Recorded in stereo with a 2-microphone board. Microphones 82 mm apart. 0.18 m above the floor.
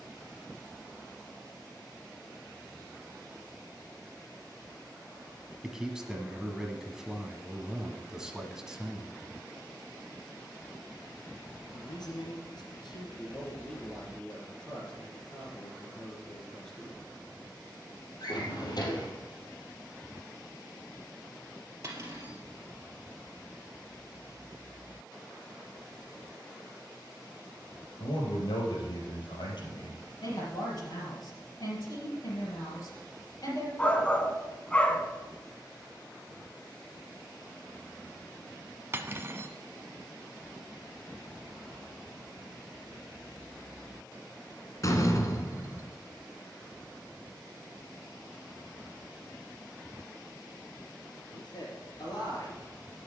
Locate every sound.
5.6 s a man speaking: 5° right (ahead or behind), 1.3 m
11.7 s a man speaking: 65° left (ahead or behind), 2.5 m
13.2 s a man speaking: 15° left (ahead or behind), 2.5 m
18.2 s a drawer: 60° left (ahead or behind), 2.5 m
21.8 s cutlery clinking: 40° right (ahead or behind), 2.5 m
28.0 s a man speaking: 75° left (ahead or behind), 4 m
30.2 s a woman speaking: 60° left (ahead or behind), 4 m
33.8 s a shout: 15° left (ahead or behind), 1.2 m
38.9 s cutlery clinking: 30° right (ahead or behind), 0.7 m
44.8 s a door slam: 45° left (ahead or behind), 1.4 m
51.3 s a man speaking: 60° left (ahead or behind), 3.5 m